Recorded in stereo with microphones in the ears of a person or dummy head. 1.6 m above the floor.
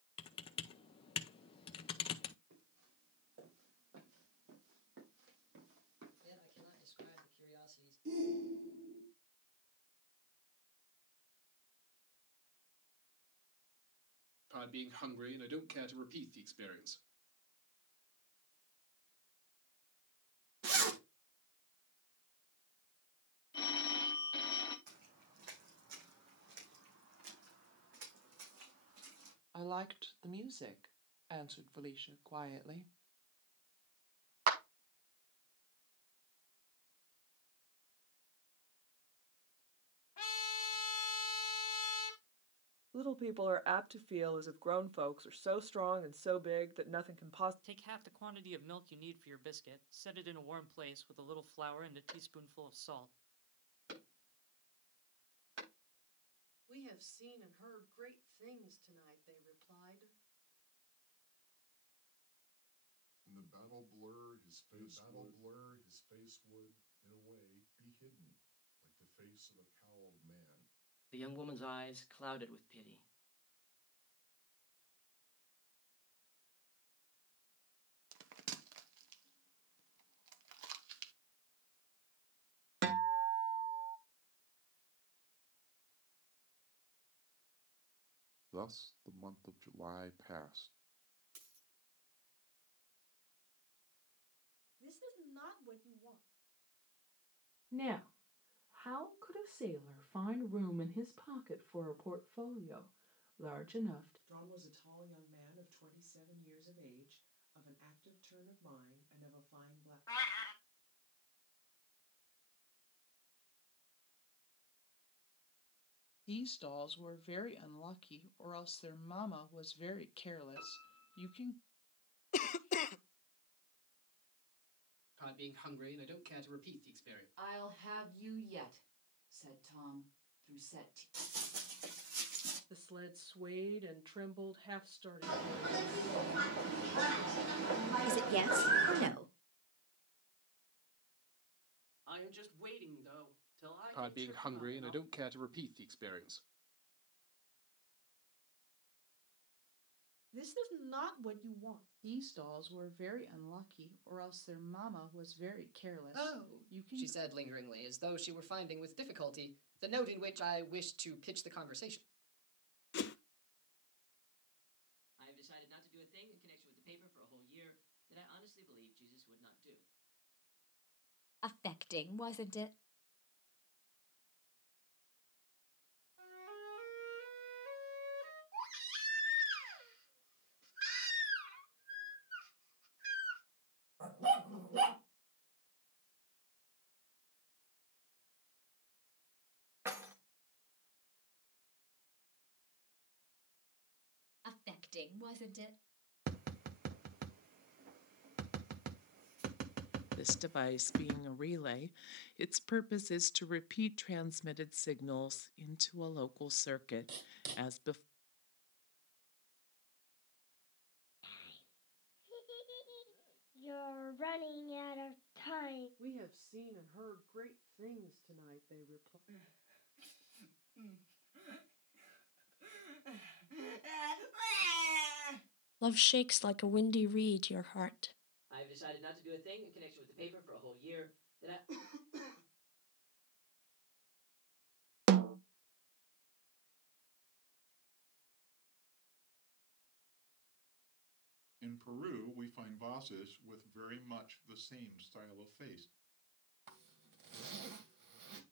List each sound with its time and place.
0.2 s typing on a keyboard: 30° left (ahead or behind), 0.7 m
2.5 s footsteps: 65° right (ahead or behind), 4.5 m; by 7.2 s 55° right (ahead or behind), 4.5 m
6.2 s a man speaking: 70° right (ahead or behind), 6.5 m
8.1 s a shout: 55° right (ahead or behind), 3.5 m
14.5 s a man speaking: 70° right (ahead or behind), 3 m
20.6 s a zipper: 65° right (ahead or behind), 2 m
23.5 s a phone ringing: 25° left (ahead or behind), 1.3 m
24.9 s footsteps: 50° right (ahead or behind), 3.5 m; by 29.4 s 75° right (ahead or behind), 5 m
29.5 s a woman speaking: 25° right (ahead or behind), 0.8 m
34.5 s a clap: 50° right (ahead or behind), 1.7 m
40.2 s a trumpet: 40° left (ahead or behind), 1.7 m
42.9 s a woman speaking: 30° right (ahead or behind), 0.7 m
47.6 s a man speaking: 70° right (ahead or behind), 0.9 m
52.1 s a clap: 85° right, 7.5 m
56.7 s a woman speaking: 75° right (ahead or behind), 5 m
63.2 s a man speaking: 85° right, 7 m
64.7 s a man speaking: 85° right, 7 m
71.1 s a man speaking: 5° left (ahead or behind), 1.3 m
78.1 s a bell: 65° right (ahead or behind), 1.3 m
82.8 s a guitar: 60° right (ahead or behind), 1.2 m
88.5 s a man speaking: 20° right (ahead or behind), 0.6 m
91.3 s a dropped coin: 80° right, 6.5 m
94.8 s a woman speaking: 85° right, 3.5 m
97.7 s a woman speaking: 15° right (ahead or behind), 1.4 m
104.3 s a woman speaking: 80° right, 3 m
110.1 s a cat meowing: 20° left (ahead or behind), 1.5 m
116.3 s a woman speaking: 30° left (ahead or behind), 0.8 m
120.5 s a piano: 80° right, 8 m
122.3 s a cough: 45° left (ahead or behind), 0.7 m
125.2 s a man speaking: 85° right, 7.5 m
127.4 s a woman speaking: 65° right (ahead or behind), 4.5 m
131.1 s running footsteps: 75° right (ahead or behind), 7 m
132.7 s a woman speaking: 25° right (ahead or behind), 1.5 m
135.2 s a bird: 80° right, 5 m
138.1 s a woman speaking: 85° right, 1.5 m
142.1 s a woman speaking: 80° right, 4.5 m
143.9 s a man speaking: 25° right (ahead or behind), 0.6 m
150.3 s a woman speaking: 70° right (ahead or behind), 1.9 m
152.0 s a woman speaking: 60° right (ahead or behind), 0.9 m
156.1 s a man speaking: 85° right, 1.8 m
162.9 s a whoosh: 50° left (ahead or behind), 0.5 m
165.2 s a man speaking: 70° right (ahead or behind), 5 m
171.4 s a woman speaking: 20° left (ahead or behind), 0.8 m
176.2 s a flute: 60° right (ahead or behind), 2.5 m
178.5 s a baby crying: 85° right, 8 m
184.0 s a dog barking: 75° right (ahead or behind), 3.5 m
189.8 s keys jangling: 20° right (ahead or behind), 1.5 m
194.4 s a woman speaking: 65° right (ahead or behind), 2.5 m
196.3 s tapping: 50° right (ahead or behind), 0.7 m
200.2 s a woman speaking: 55° left (ahead or behind), 0.5 m
207.1 s writing: 55° right (ahead or behind), 3 m
211.2 s a child speaking: 20° left (ahead or behind), 1.0 m
216.0 s a woman speaking: 45° right (ahead or behind), 1.0 m
219.3 s crying: 40° right (ahead or behind), 2 m
225.8 s a woman speaking: 60° left (ahead or behind), 0.6 m
228.5 s a man speaking: 80° right, 5 m
231.7 s a cough: 80° right, 5.5 m
235.1 s a snare drum: 60° right (ahead or behind), 0.6 m
241.6 s a man speaking: 55° right (ahead or behind), 3 m
246.7 s a zipper: 55° right (ahead or behind), 2.5 m